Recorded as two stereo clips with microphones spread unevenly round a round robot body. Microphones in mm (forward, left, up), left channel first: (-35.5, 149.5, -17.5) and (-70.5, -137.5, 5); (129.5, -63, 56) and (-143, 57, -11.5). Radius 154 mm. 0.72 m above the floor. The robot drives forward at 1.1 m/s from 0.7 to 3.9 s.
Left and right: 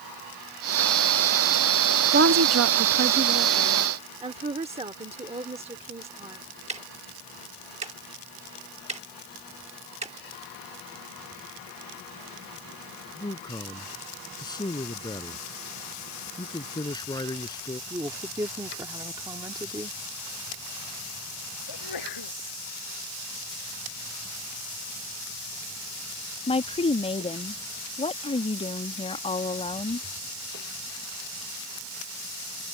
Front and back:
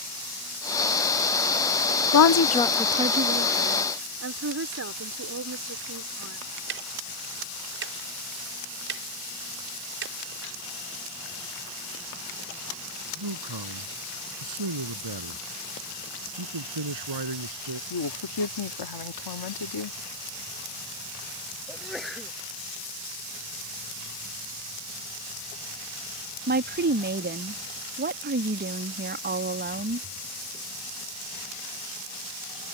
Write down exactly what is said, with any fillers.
Phronsie dropped her pudgy little hand and threw herself into old Mister King's arms. Oh, come. The sooner the better. You can finish writing the story. You will forgive me for having tormented you. My pretty maiden, what are you doing here all alone?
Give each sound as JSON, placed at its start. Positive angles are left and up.
{"t": 2.1, "sound": "a woman speaking", "azimuth_deg": -45}
{"t": 6.7, "sound": "ticking", "azimuth_deg": -165}
{"t": 13.2, "sound": "a man speaking", "azimuth_deg": 160}
{"t": 17.9, "sound": "a woman speaking", "azimuth_deg": -20}
{"t": 21.7, "sound": "a sneeze", "azimuth_deg": 65}
{"t": 26.5, "sound": "a woman speaking", "azimuth_deg": 140}